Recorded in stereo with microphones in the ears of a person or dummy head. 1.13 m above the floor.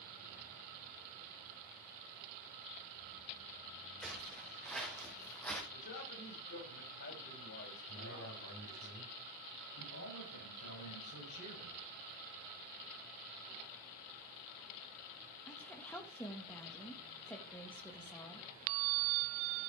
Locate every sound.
4.0 s footsteps: 5° left (ahead or behind), 5 m; by 5.6 s 10° left (ahead or behind), 3 m
5.7 s a man speaking: 65° left (ahead or behind), 5 m
7.9 s a man speaking: 65° left (ahead or behind), 6 m
9.8 s a man speaking: 85° left, 7.5 m
15.5 s a woman speaking: 10° left (ahead or behind), 1.6 m